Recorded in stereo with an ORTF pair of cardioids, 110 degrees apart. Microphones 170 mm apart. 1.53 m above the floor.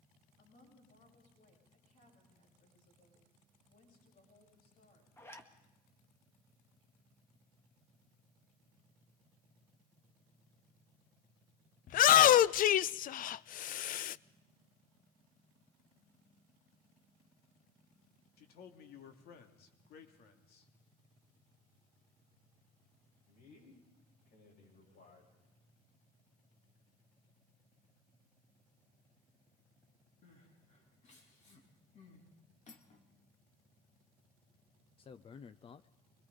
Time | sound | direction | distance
0.4 | a woman speaking | 60° left | 8.5 m
5.2 | a zipper | 15° left | 1.8 m
11.9 | a shout | 55° left | 0.6 m
18.4 | a man speaking | 70° left | 2.5 m
23.3 | a man speaking | 70° left | 9 m
30.2 | crying | 45° left | 5 m
32.7 | cutlery clinking | 45° left | 2.5 m
35.0 | a man speaking | 35° left | 0.5 m